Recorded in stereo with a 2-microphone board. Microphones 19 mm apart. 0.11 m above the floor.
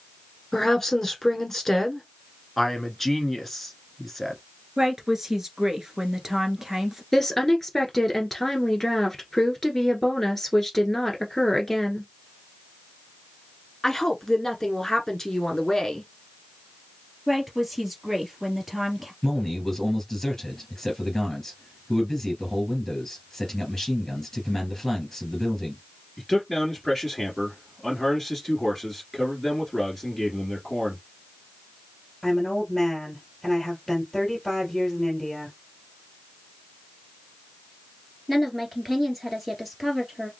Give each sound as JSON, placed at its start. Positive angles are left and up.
{"t": 0.5, "sound": "a woman speaking", "side_deg": 20, "distance_m": 1.4}
{"t": 2.6, "sound": "a man speaking", "side_deg": 10, "distance_m": 1.2}
{"t": 4.8, "sound": "a woman speaking", "side_deg": -25, "distance_m": 1.3}
{"t": 7.1, "sound": "a woman speaking", "side_deg": 15, "distance_m": 1.5}
{"t": 13.8, "sound": "a woman speaking", "side_deg": 25, "distance_m": 1.1}
{"t": 17.3, "sound": "a woman speaking", "side_deg": -5, "distance_m": 2.0}
{"t": 19.2, "sound": "a man speaking", "side_deg": 15, "distance_m": 2.5}
{"t": 26.2, "sound": "a man speaking", "side_deg": 0, "distance_m": 1.9}
{"t": 32.2, "sound": "a woman speaking", "side_deg": 15, "distance_m": 2.5}
{"t": 38.3, "sound": "a woman speaking", "side_deg": 0, "distance_m": 1.9}